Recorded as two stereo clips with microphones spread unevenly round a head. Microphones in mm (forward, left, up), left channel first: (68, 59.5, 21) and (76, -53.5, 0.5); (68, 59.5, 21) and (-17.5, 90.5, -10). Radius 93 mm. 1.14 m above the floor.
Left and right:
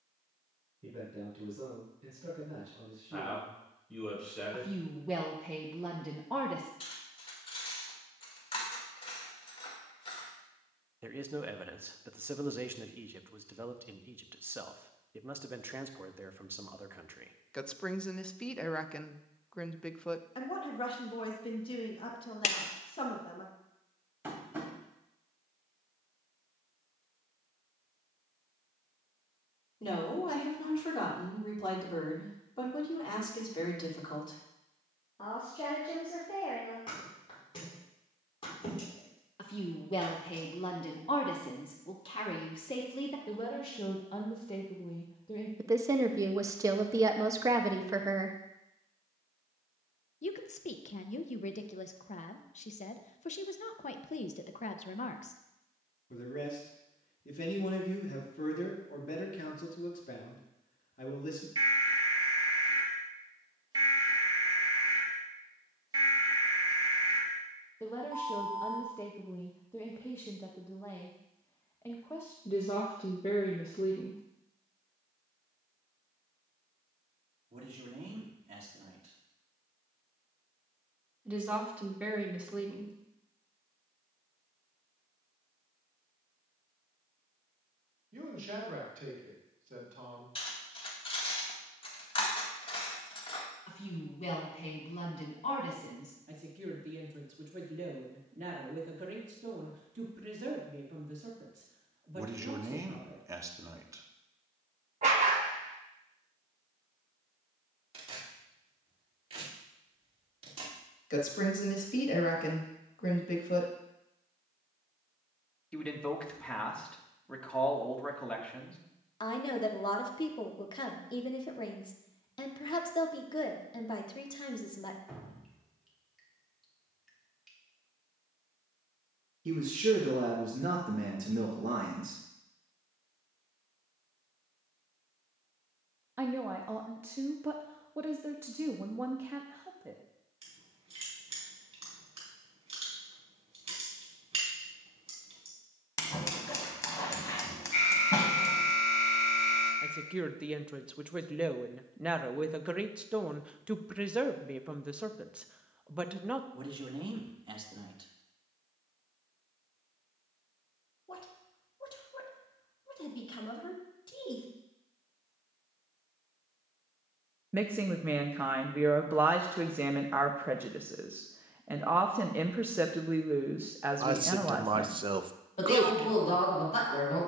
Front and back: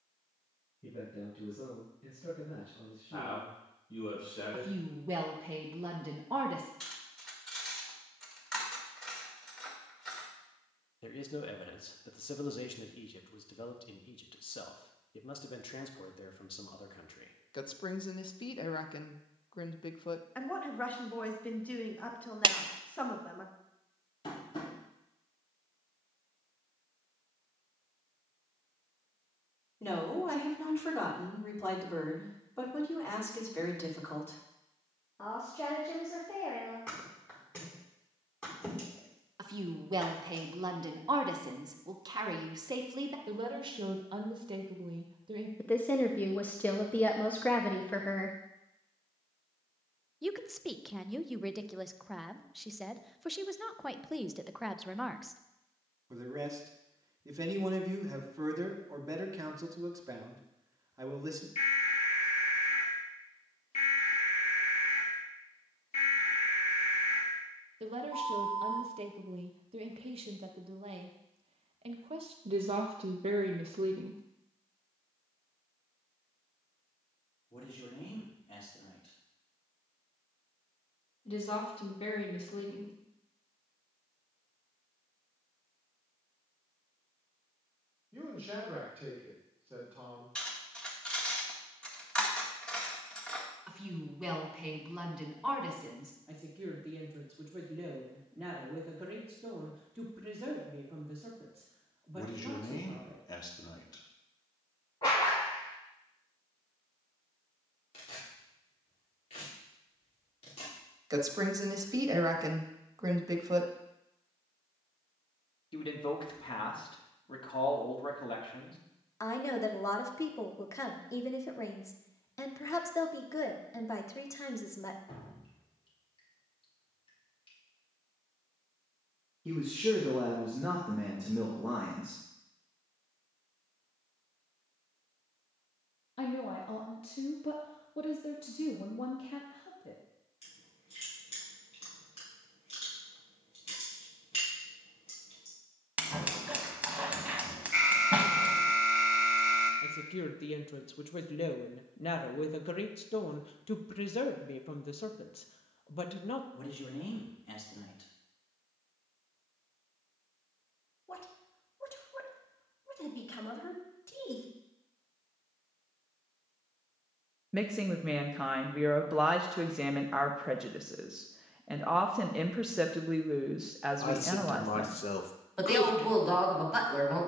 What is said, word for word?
He bent down to his own and struck a match on his shoe. How? You A upset it? few well-paid London artists. There is no evidence that the civilization of Egypt was developed in Egypt itself. It must have been transported there from some other country. Got springs in his feet, I reckon, grinned Bigfoot. And what have Russian boys been doing up till now? Some of them are... No, I have not forgotten, replied the bird, but what you ask is very difficult. All stratagems are fair enough. A few well-paid London artisans will carry you safely back. The letter showed unmistakably their... This interview was still of the utmost gravity for her. You can speak, can you, you ridiculous crab, she said, for she was not quite pleased at the crab's remarks. For the rest, if any one of you have further or better counsel to expound, I will listen. The letter showed unmistakably their impatience at the delay, and questioned. It is often very misleading. What is your name? Asked the knight. It is often very misleading. You and Shadrach take it, said Tom. A few well-paid London artisans. I secured the entrance, which was low and narrow, with a great stone to preserve me from the serpents. But what is your name? So asked the knight. Got springs in his feet, I reckon, grinned Bigfoot. He would invoke the past, recall old recollections. I know that a lot of people will come, even if it rains, and perhaps they'll be good and buy three times as much. He was sure the lad was not the man to milk lions. I know I oughtn't to, but what is there to do when one can't help it? I secured the entrance, which was low and narrow, with a great stone to preserve me from the serpents, but not... What is your name? Asked the knight. What, what, what, what had become of her teeth? Mixing with mankind, we are obliged to examine our prejudices, and often imperceptibly lose as we I analyze them. Myself. But the old bulldog of a butler won't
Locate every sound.
0.8 s a man speaking: 60° right, 4 m
3.1 s a man speaking: 10° left, 4.5 m
4.5 s a woman speaking: 160° right, 0.6 m
6.8 s cutlery clinking: 60° left, 2 m
11.0 s a man speaking: 40° right, 0.7 m
17.5 s a woman speaking: 10° left, 0.6 m
20.4 s a woman speaking: 55° left, 1.3 m
22.4 s a clap: 115° left, 0.5 m
24.2 s tapping: 10° right, 2.5 m
29.8 s a woman speaking: 45° left, 2.5 m
35.2 s a woman speaking: 45° left, 2 m
36.9 s a thud: 55° left, 5 m
39.4 s a woman speaking: 155° left, 0.9 m
43.3 s a woman speaking: 155° left, 1.0 m
45.6 s a woman speaking: 115° right, 0.5 m
50.2 s a woman speaking: 80° left, 0.6 m
56.1 s a man speaking: 120° left, 1.4 m
61.5 s an alarm: 40° right, 3.5 m
67.8 s a woman speaking: 175° left, 0.8 m
72.5 s a woman speaking: 155° left, 0.6 m
77.5 s a man speaking: 60° right, 2.5 m
81.2 s a woman speaking: 10° right, 2 m
88.1 s a man speaking: 120° right, 1.6 m
90.3 s cutlery clinking: 55° left, 1.8 m
93.7 s a woman speaking: 75° left, 3 m
96.3 s a woman speaking: 115° right, 1.9 m
102.2 s a man speaking: 75° right, 0.8 m
105.0 s a dog barking: 70° right, 2.5 m
107.9 s tearing paper: 55° right, 2.5 m
111.1 s a woman speaking: 110° left, 1.3 m
115.7 s a man speaking: 10° left, 1.7 m
119.2 s a woman speaking: 45° left, 1.2 m
125.1 s dripping: 5° left, 2.5 m
129.4 s a man speaking: 115° right, 1.0 m
136.2 s a woman speaking: 35° right, 0.7 m
140.4 s crushing: 55° right, 4.5 m
146.0 s scissors: 70° left, 1.2 m
147.7 s an alarm: 90° left, 1.6 m
149.8 s a woman speaking: 15° right, 0.7 m
156.5 s a man speaking: 40° right, 1.4 m
161.1 s a woman speaking: 45° left, 2 m
167.5 s a woman speaking: 140° right, 0.5 m
174.0 s a man speaking: 40° right, 0.6 m
175.6 s a woman speaking: 70° left, 3.5 m